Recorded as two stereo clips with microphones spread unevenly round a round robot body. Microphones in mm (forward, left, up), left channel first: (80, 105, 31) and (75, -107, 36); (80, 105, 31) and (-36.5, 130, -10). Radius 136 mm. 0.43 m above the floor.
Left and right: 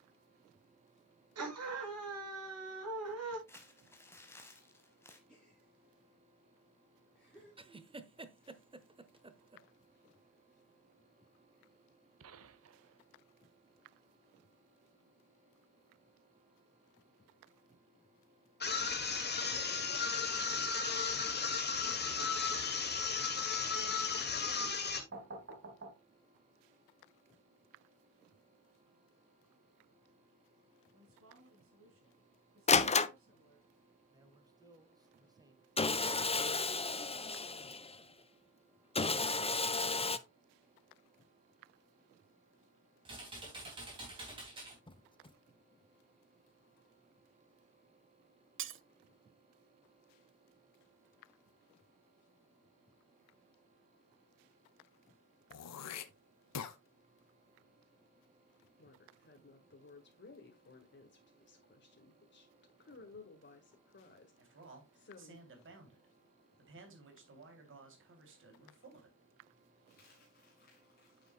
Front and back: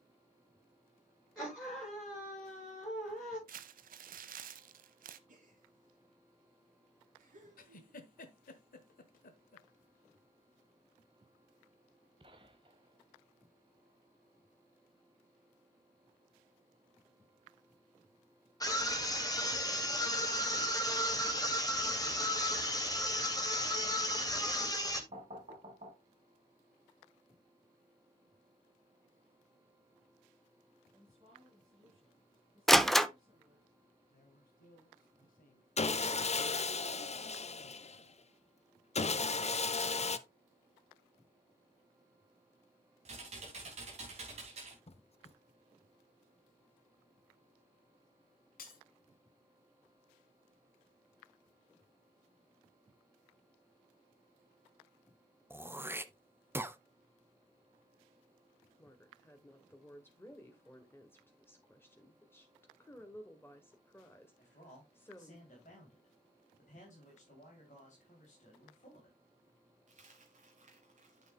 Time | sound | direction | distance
1.4 | a scream | 100° right | 6 m
3.5 | crumpling | 170° left | 0.6 m
5.3 | a gasp | 175° left | 4.5 m
7.6 | a giggle | 25° right | 1.2 m
12.2 | a gunshot | 130° right | 0.6 m
18.6 | a scream | 55° left | 2.5 m
25.1 | knocking | 140° right | 2 m
30.9 | a woman speaking | 130° right | 3.5 m
32.7 | a door slam | 110° left | 0.7 m
34.1 | a man speaking | 20° right | 2 m
35.8 | sawing | 30° left | 0.8 m
43.0 | typing on a keyboard | 165° right | 3.5 m
44.9 | a squeak | 20° left | 0.8 m
48.6 | breaking glass | 60° right | 0.8 m
55.5 | throat clearing | 95° left | 0.9 m
58.8 | a woman speaking | 70° left | 1.6 m
64.4 | a man speaking | 70° right | 3.5 m
69.9 | a dropped coin | 150° left | 2.5 m